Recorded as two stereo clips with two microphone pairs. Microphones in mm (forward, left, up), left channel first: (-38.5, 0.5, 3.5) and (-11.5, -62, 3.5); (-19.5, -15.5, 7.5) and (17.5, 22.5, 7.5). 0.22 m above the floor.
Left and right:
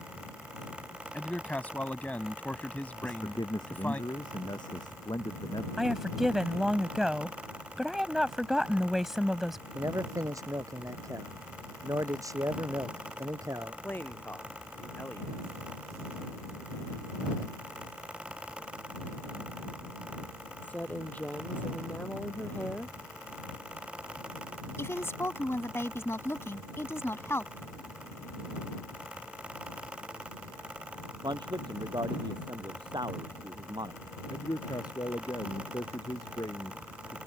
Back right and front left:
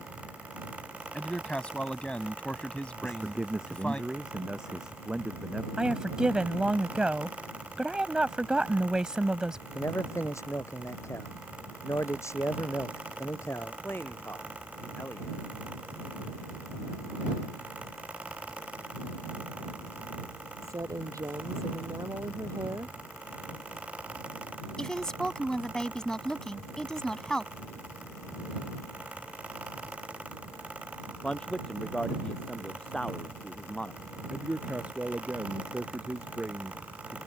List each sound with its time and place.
1.1 s a man speaking: 170° left
3.0 s a man speaking: 120° left
5.8 s a woman speaking: 10° left
9.8 s a man speaking: 105° right
13.8 s a man speaking: 175° left
20.6 s a woman speaking: 45° left
24.8 s a woman speaking: 150° left
31.2 s a man speaking: 60° right
34.3 s a man speaking: 110° left